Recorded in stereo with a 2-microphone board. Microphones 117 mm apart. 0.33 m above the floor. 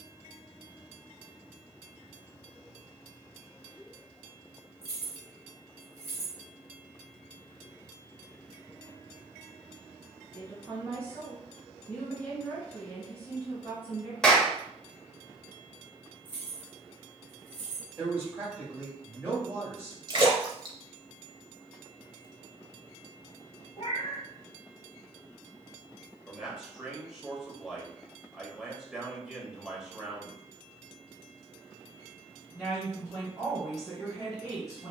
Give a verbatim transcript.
Did upon my soul, you began directly, and you seem to have got some very... There was practically no water supply. From that strange source of light, I glanced down again to my surroundings. Now you complain always that your head aches when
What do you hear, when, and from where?
4.8 s keys jangling: 30° right (ahead or behind), 0.8 m
10.3 s a woman speaking: 10° left (ahead or behind), 1.6 m
14.2 s a clap: 5° left (ahead or behind), 0.6 m
16.2 s keys jangling: 45° left (ahead or behind), 1.3 m
18.0 s a man speaking: 20° right (ahead or behind), 1.5 m
20.1 s a splash: 40° right (ahead or behind), 0.7 m
23.8 s a cat meowing: 60° left (ahead or behind), 0.8 m
26.3 s a man speaking: 5° right (ahead or behind), 1.0 m
32.5 s a woman speaking: 5° left (ahead or behind), 1.2 m